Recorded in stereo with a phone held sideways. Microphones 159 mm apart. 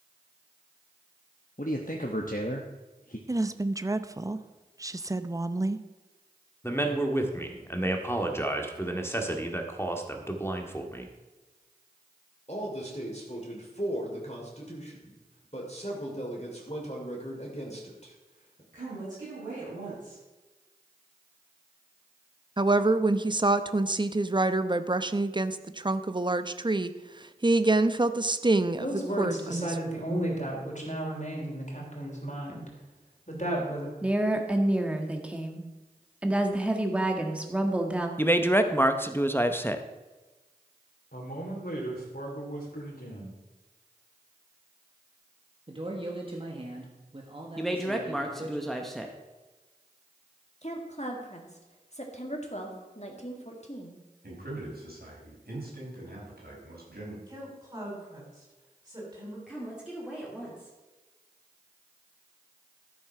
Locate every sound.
1.6 s a man speaking: 60° left (ahead or behind), 1.0 m
3.3 s a woman speaking: 20° right (ahead or behind), 0.5 m
6.6 s a man speaking: 15° left (ahead or behind), 1.6 m
12.5 s a man speaking: 45° left (ahead or behind), 2.5 m
18.7 s a woman speaking: 55° right (ahead or behind), 6.5 m
22.6 s a woman speaking: 30° right (ahead or behind), 0.6 m
28.8 s a woman speaking: 50° left (ahead or behind), 3 m
34.0 s a woman speaking: 10° right (ahead or behind), 1.5 m
38.2 s a man speaking: 15° left (ahead or behind), 0.8 m
41.1 s a man speaking: 70° left (ahead or behind), 2.5 m
45.7 s a man speaking: 35° right (ahead or behind), 1.5 m
47.6 s a man speaking: centre (ahead or behind), 1.0 m
50.6 s a woman speaking: 45° left (ahead or behind), 2.0 m
54.2 s a man speaking: 85° right, 5.5 m
57.3 s a woman speaking: 30° right (ahead or behind), 5 m
59.5 s a woman speaking: 5° right (ahead or behind), 2.5 m